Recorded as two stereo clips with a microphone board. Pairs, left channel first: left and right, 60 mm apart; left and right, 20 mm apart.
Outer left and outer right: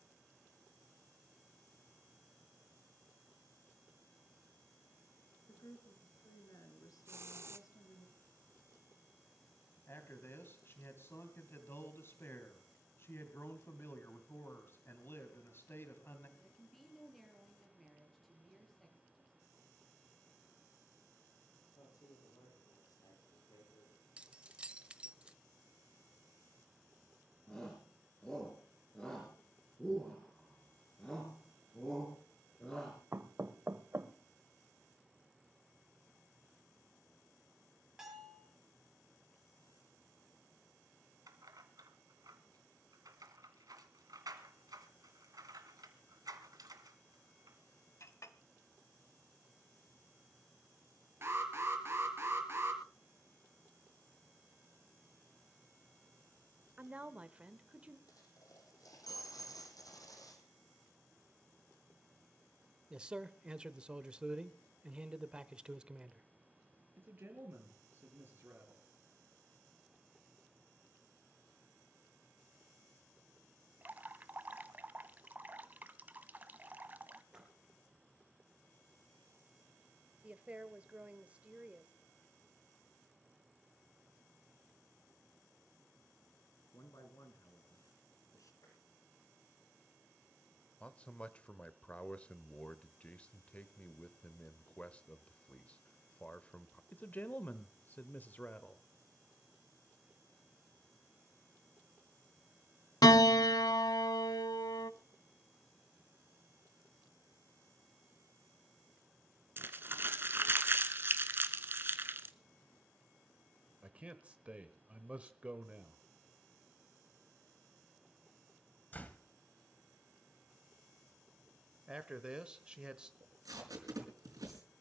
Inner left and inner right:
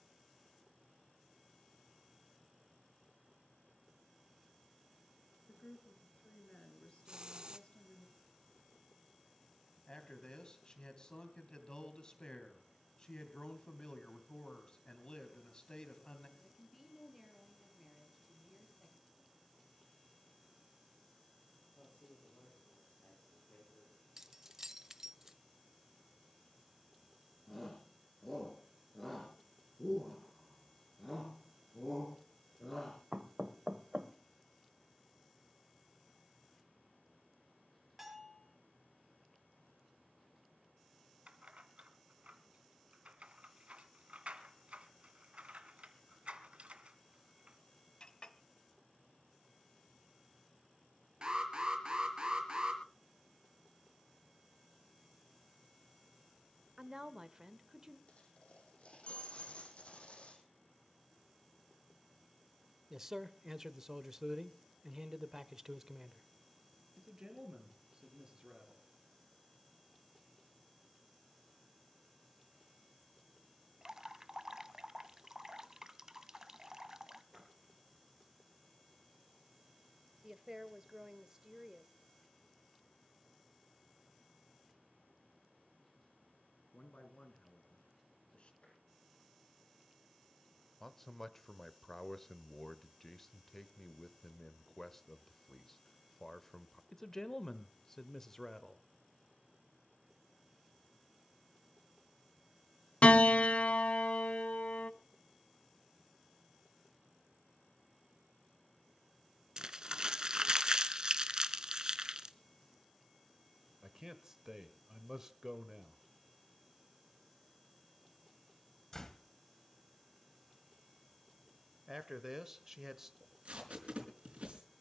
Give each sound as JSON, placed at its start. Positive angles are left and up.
{"t": 5.5, "sound": "a woman speaking", "side_deg": 65, "distance_m": 4.0}
{"t": 7.1, "sound": "a hiss", "side_deg": -45, "distance_m": 0.6}
{"t": 9.9, "sound": "a man speaking", "side_deg": 40, "distance_m": 3.0}
{"t": 16.4, "sound": "a woman speaking", "side_deg": 0, "distance_m": 6.5}
{"t": 21.8, "sound": "a man speaking", "side_deg": 80, "distance_m": 10.0}
{"t": 24.2, "sound": "keys jangling", "side_deg": -20, "distance_m": 0.8}
{"t": 27.5, "sound": "a shout", "side_deg": 15, "distance_m": 5.0}
{"t": 33.1, "sound": "knocking", "side_deg": -40, "distance_m": 1.0}
{"t": 38.0, "sound": "a bell", "side_deg": -10, "distance_m": 8.0}
{"t": 41.3, "sound": "keys jangling", "side_deg": -70, "distance_m": 1.9}
{"t": 48.0, "sound": "a clink", "side_deg": 50, "distance_m": 1.3}
{"t": 51.2, "sound": "an alarm", "side_deg": -40, "distance_m": 4.0}
{"t": 56.8, "sound": "a woman speaking", "side_deg": -20, "distance_m": 1.1}
{"t": 58.1, "sound": "a dropped coin", "side_deg": 65, "distance_m": 3.0}
{"t": 62.9, "sound": "a man speaking", "side_deg": -15, "distance_m": 0.9}
{"t": 67.0, "sound": "a man speaking", "side_deg": -35, "distance_m": 5.5}
{"t": 73.8, "sound": "dripping", "side_deg": -25, "distance_m": 1.0}
{"t": 77.3, "sound": "a splash", "side_deg": -15, "distance_m": 5.5}
{"t": 80.2, "sound": "a woman speaking", "side_deg": -20, "distance_m": 0.9}
{"t": 86.7, "sound": "a man speaking", "side_deg": 60, "distance_m": 3.5}
{"t": 88.6, "sound": "tapping", "side_deg": 70, "distance_m": 7.5}
{"t": 90.8, "sound": "a man speaking", "side_deg": 20, "distance_m": 1.0}
{"t": 96.9, "sound": "a man speaking", "side_deg": 25, "distance_m": 0.8}
{"t": 103.0, "sound": "a piano", "side_deg": 85, "distance_m": 0.5}
{"t": 109.6, "sound": "crumpling", "side_deg": -35, "distance_m": 1.1}
{"t": 113.8, "sound": "a man speaking", "side_deg": -20, "distance_m": 1.1}
{"t": 118.9, "sound": "a door slam", "side_deg": 25, "distance_m": 1.3}
{"t": 121.9, "sound": "a man speaking", "side_deg": -15, "distance_m": 1.0}
{"t": 123.2, "sound": "tape being pulled", "side_deg": -65, "distance_m": 5.0}